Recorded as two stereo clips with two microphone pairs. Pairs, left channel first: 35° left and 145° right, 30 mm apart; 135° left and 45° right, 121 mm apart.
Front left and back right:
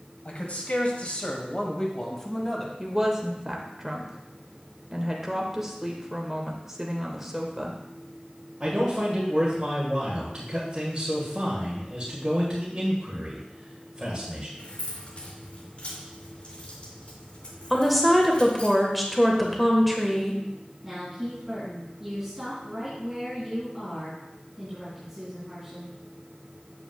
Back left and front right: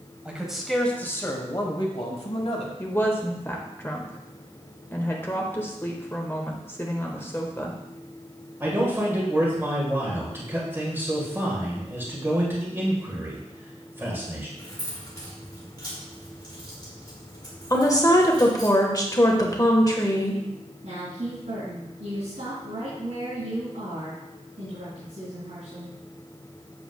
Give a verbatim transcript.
I could scarce discern one wigwam from another. He was, in fact, drunk, and had dropped asleep for a moment, sitting on the sofa. I don't find it worth my while to cut things so fine as to go into the inquiry. Fascination. On the side of the porch, toward the plum tree. Now, Keith Burton, you stop right where you are, interrupted Susan harshly.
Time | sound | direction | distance
0.2 | a man speaking | 30° left | 1.6 m
2.8 | a woman speaking | 155° left | 0.9 m
8.6 | a man speaking | 105° right | 1.5 m
14.6 | keys jangling | 75° left | 3.5 m
17.7 | a woman speaking | 130° left | 1.0 m
20.8 | a woman speaking | 65° right | 3 m